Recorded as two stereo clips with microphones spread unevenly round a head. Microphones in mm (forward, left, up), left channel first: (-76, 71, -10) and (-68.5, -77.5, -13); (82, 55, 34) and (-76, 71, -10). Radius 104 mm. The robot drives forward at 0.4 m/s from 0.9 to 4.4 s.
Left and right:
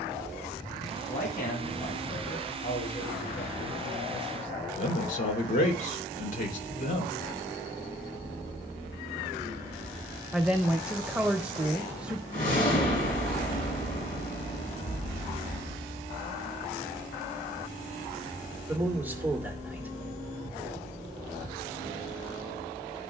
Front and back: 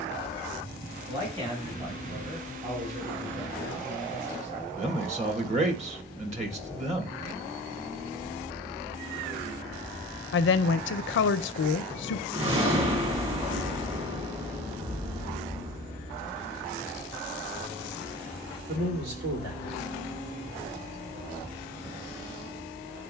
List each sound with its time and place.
1.1 s a man speaking: 120° left, 5 m; by 4.7 s 130° left, 6 m
4.8 s a man speaking: 130° left, 2.5 m
10.3 s a woman speaking: straight ahead, 0.5 m
12.3 s a whoosh: 125° left, 6 m
18.7 s a man speaking: 165° right, 2.5 m